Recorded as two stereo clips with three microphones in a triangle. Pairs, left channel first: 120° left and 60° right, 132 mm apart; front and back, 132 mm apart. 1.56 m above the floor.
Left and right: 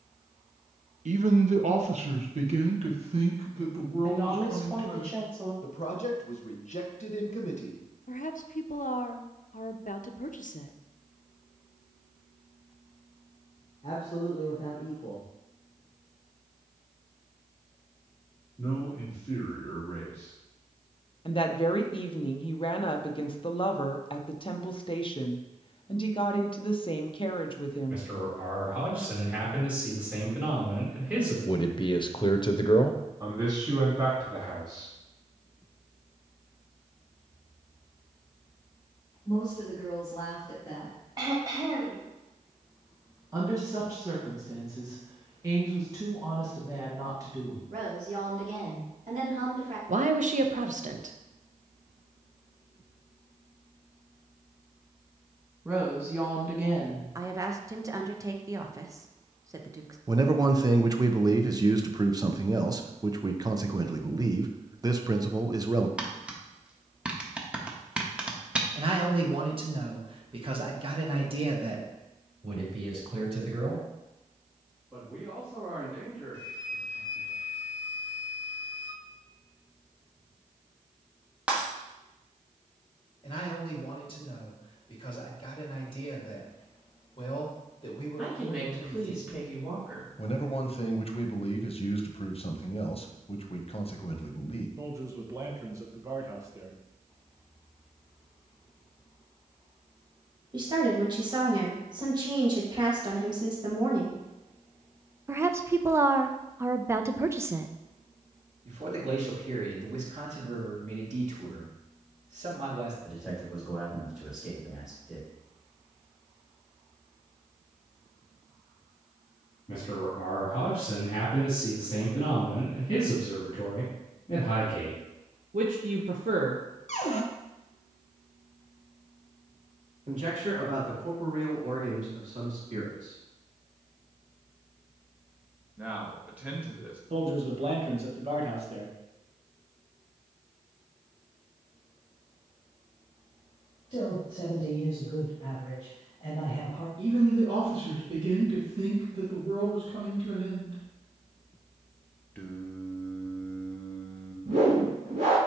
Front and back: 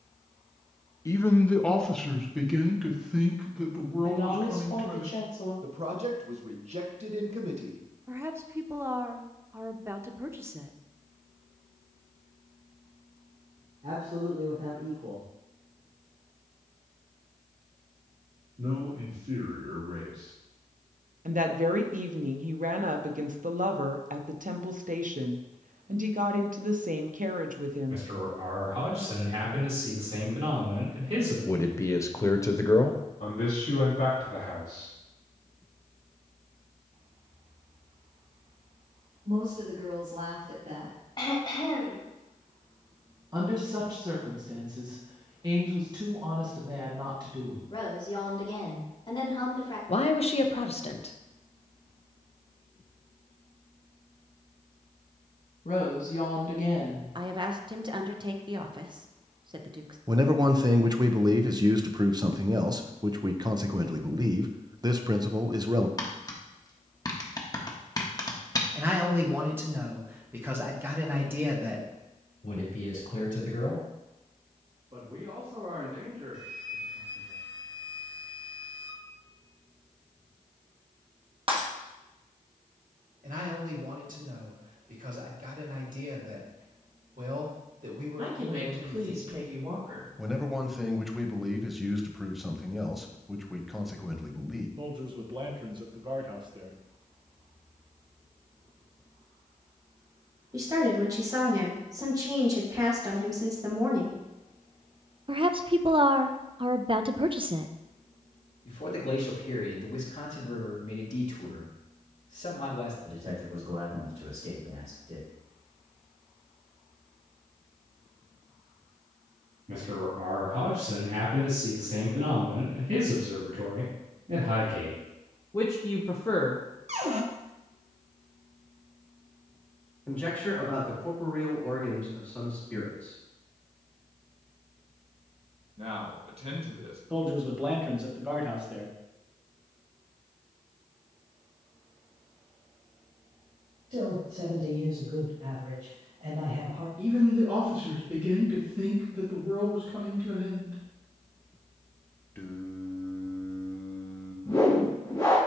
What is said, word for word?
Even the officers began to think that the world was coming to an end. The project was rejected in committee. Perhaps people are are about to purchase it. Absolutely without equal. No inferior race. And that very evening he ran up against the lover at the Temple station, and he got into the same carriage with him. Mister R. Hodgson happened to see the same phenomenon in his opinion. Would it be as clear to the girl? On this she went back to the house. Most of the girls laughed at that. Under such circumstances, Ames was too honest a man not to do it. Rose yawned again, and then hummed a fra- Why was she a Protestant? Rose yawned again. I have asked him to undertake the office, said the Duke. Whenever one thing which we believe is used to prove something else, which we consequently believe, this principle is relevant. And I only wanted to know because I've got an idea that... Would it be as clear to the girl? But we also are in danger. And I only wanted to know because I've got an idea that, well, that we were... I can make it, please, Peggy Walker. Whenever one thing which we believe is used to prove something else, which we consequently believe... Soldiers with lanterns at the guardhouse there. She started when she saw him. Some change had passed on him since the morning. Perhaps people are are about to purchase it. Before the glacial period, the Wisconsin River made a detour. Some mile west, the detective was glad enough to escape as he did. Mister R. Hodgson happened to see the same phenomenon in his observatory at Highgate. Which do you prefer? Conjecture about the corporeal organs of some spirits. Now, attend to this. Soldiers with lanterns at the guardhouse there. Still, seventy is a good average, and I have heart... Even the officers began to think that the world was coming to an end.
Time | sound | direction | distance
1.1 | a man speaking | 65° right | 0.5 m
4.0 | a woman speaking | 15° left | 1.3 m
5.6 | a man speaking | 145° left | 1.2 m
8.1 | a woman speaking | 110° left | 0.6 m
13.8 | a man speaking | 160° left | 1.4 m
18.6 | a man speaking | 165° right | 3 m
21.2 | a woman speaking | 170° left | 0.7 m
27.9 | a man speaking | 140° right | 3.5 m
31.4 | a man speaking | 65° left | 0.6 m
33.2 | a man speaking | straight ahead | 2.5 m
39.2 | a woman speaking | 175° right | 3.5 m
41.2 | throat clearing | 25° right | 1.6 m
43.3 | a woman speaking | 120° right | 1.7 m
47.7 | a woman speaking | 50° right | 3 m
49.9 | a woman speaking | 40° right | 0.7 m
55.6 | a woman speaking | 15° left | 1.9 m
57.1 | a woman speaking | 125° right | 0.7 m
60.1 | a man speaking | 120° right | 0.7 m
66.0 | tapping | 15° left | 0.9 m
68.8 | a man speaking | 105° right | 1.2 m
72.4 | a man speaking | 15° right | 3 m
74.9 | a man speaking | 140° right | 2.5 m
76.3 | a flute | 100° right | 1.7 m
81.5 | breaking glass | 140° right | 1.3 m
83.2 | a man speaking | 170° left | 1.8 m
88.2 | a woman speaking | 145° right | 2.5 m
90.2 | a man speaking | 90° left | 0.8 m
94.8 | a man speaking | 125° right | 1.2 m
100.5 | a woman speaking | 115° right | 1.7 m
105.3 | a woman speaking | 130° right | 0.5 m
108.7 | a man speaking | 30° right | 2 m
113.0 | a man speaking | 145° right | 3.5 m
119.7 | a man speaking | 165° left | 3 m
125.5 | a man speaking | 70° right | 0.7 m
126.9 | a cupboard door | 150° left | 0.7 m
130.1 | a man speaking | 80° right | 2.5 m
135.8 | a man speaking | 135° right | 1.4 m
137.1 | a man speaking | 100° right | 1.6 m
143.9 | a man speaking | 165° left | 2 m
147.0 | a man speaking | 110° right | 2.5 m
152.3 | singing | 55° left | 0.9 m
154.4 | a whoosh | 65° right | 2.5 m